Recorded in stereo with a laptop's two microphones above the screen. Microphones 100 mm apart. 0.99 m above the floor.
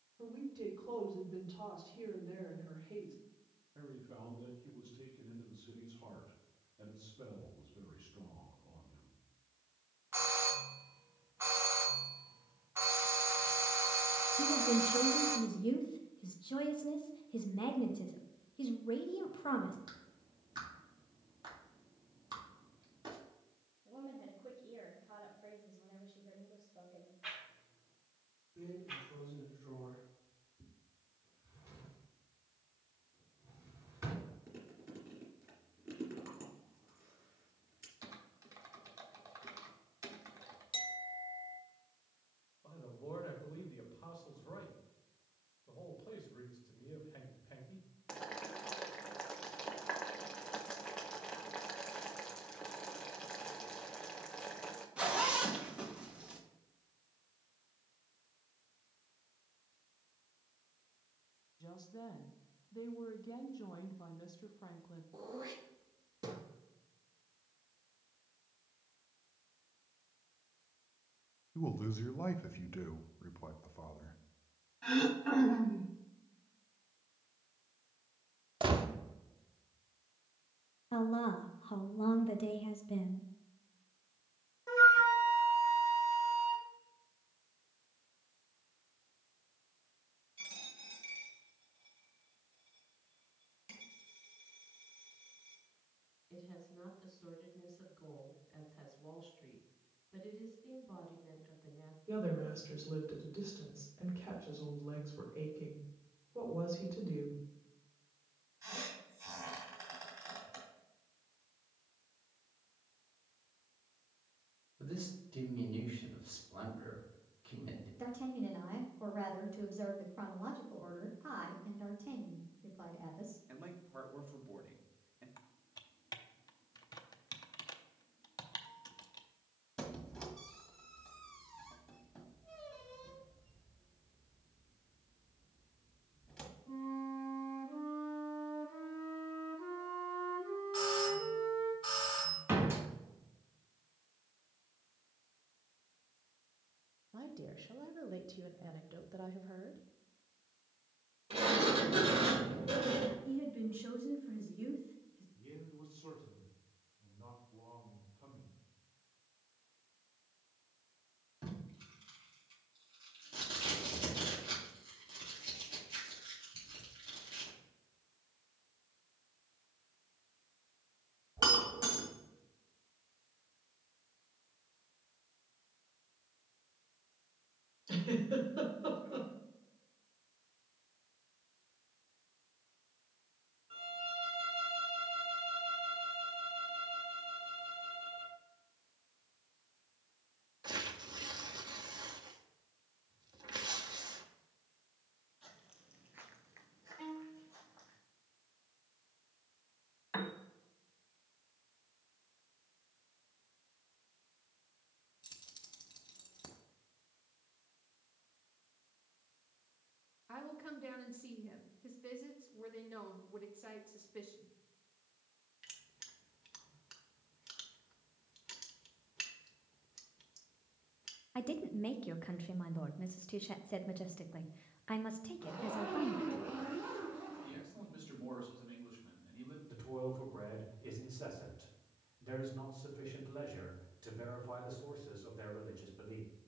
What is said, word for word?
Her weekday clothes had been tossed here and there in her haste. Harry found that he was taken into the city's heart, and its spell was very strong on him. He had been chosen for his youth, his joyousness, his magnetism, his radiant promise. The woman had a quick ear and caught up phrases whenever she heard English spoken. Been and frozen in a drawer. By the Lord, I believe the apostle's right. The whole place reeks to me of hanky-panky. Just then, they were again joined by Mister Franklin. You will lose your life if you do, replied the father. Allah, how long the day has been. It has not the sordidness of gold, as has Wall Street, but it is the embodiment of the natural. The other masters lived at a distance, and Ketch's old legs were aching. What was he to do? This diminution of splendor commended. D'Artagnan and I, or rather, to observe the chronological order, I and D'Artagnan, replied Athos. And like part were for boarding. And My dear, shall I relate to you an anecdote that I have heard? He had been chosen for his youth, his... The end was certain, and not long in coming. I will come down and see him. His visits, were they known, would excite suspicion. I didn't make your country, my lord, Missus Touchette said majestically. I must take it as I find it. The excellent Mister Morris was an Englishman, and he lived... The toil for bread is incessant. There is not sufficient leisure to verify the sources of their religious belief.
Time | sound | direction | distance
0.2 | a woman speaking | 45° right (ahead or behind) | 3 m
3.8 | a man speaking | 60° right (ahead or behind) | 1.8 m
10.1 | a doorbell | 25° right (ahead or behind) | 0.7 m
14.4 | a woman speaking | 50° left (ahead or behind) | 1.1 m
19.9 | a clap | 50° right (ahead or behind) | 2 m
23.9 | a woman speaking | 50° right (ahead or behind) | 1.7 m
27.2 | a whoosh | 5° right (ahead or behind) | 1.3 m
28.6 | a drawer | 30° right (ahead or behind) | 2 m
34.5 | chewing | 25° right (ahead or behind) | 3 m
38.0 | typing on a keyboard | 35° right (ahead or behind) | 1.3 m
40.7 | a clink | 55° left (ahead or behind) | 0.7 m
42.6 | a man speaking | 40° left (ahead or behind) | 1.9 m
48.1 | boiling | 10° left (ahead or behind) | 1.0 m
55.0 | a zipper | 10° right (ahead or behind) | 1.5 m
61.6 | a woman speaking | 40° left (ahead or behind) | 0.8 m
65.1 | throat clearing | 40° right (ahead or behind) | 1.2 m
71.5 | a man speaking | 25° left (ahead or behind) | 0.7 m
74.8 | throat clearing | 10° left (ahead or behind) | 0.9 m
78.6 | a gunshot | 55° right (ahead or behind) | 0.7 m
80.9 | a woman speaking | 70° left (ahead or behind) | 0.8 m
84.7 | a flute | 35° left (ahead or behind) | 1.3 m
90.4 | a dropped coin | 60° right (ahead or behind) | 2 m
96.3 | a woman speaking | 5° right (ahead or behind) | 2 m
102.1 | a woman speaking | 25° right (ahead or behind) | 2.5 m
108.6 | a squeak | 30° right (ahead or behind) | 2 m
114.8 | a man speaking | 65° right (ahead or behind) | 2.5 m
118.0 | a woman speaking | 20° right (ahead or behind) | 1.6 m
123.5 | a man speaking | 20° right (ahead or behind) | 1.7 m
125.4 | typing on a keyboard | 40° left (ahead or behind) | 0.6 m
129.8 | a squeak | 5° left (ahead or behind) | 1.6 m
136.7 | a flute | 70° right (ahead or behind) | 3.5 m
140.7 | a doorbell | 60° left (ahead or behind) | 2 m
142.5 | a door slam | 25° right (ahead or behind) | 1.1 m
147.1 | a woman speaking | 40° right (ahead or behind) | 0.7 m
151.3 | a sliding door | 75° right (ahead or behind) | 1.6 m
153.2 | a woman speaking | 20° right (ahead or behind) | 2 m
155.3 | a man speaking | 85° right | 3 m
161.4 | tape being pulled | 55° right (ahead or behind) | 3 m
166.5 | scissors | 80° right | 2 m
171.4 | breaking glass | 40° right (ahead or behind) | 2.0 m
177.9 | a giggle | 50° right (ahead or behind) | 2.5 m
183.7 | a violin | 70° right (ahead or behind) | 0.9 m
190.6 | tearing paper | 45° right (ahead or behind) | 0.7 m
195.4 | footsteps | centre (ahead or behind) | 1.9 m
197.0 | a violin | 5° right (ahead or behind) | 1.9 m
200.1 | a piano | 25° left (ahead or behind) | 0.9 m
205.2 | keys jangling | 45° left (ahead or behind) | 0.6 m
210.3 | a woman speaking | 15° right (ahead or behind) | 1.7 m
215.6 | crushing | 5° right (ahead or behind) | 1.4 m
221.3 | a woman speaking | 15° left (ahead or behind) | 0.8 m
225.4 | a zipper | 20° right (ahead or behind) | 3 m
227.4 | a man speaking | 50° right (ahead or behind) | 2.5 m
229.7 | a man speaking | 45° right (ahead or behind) | 2.5 m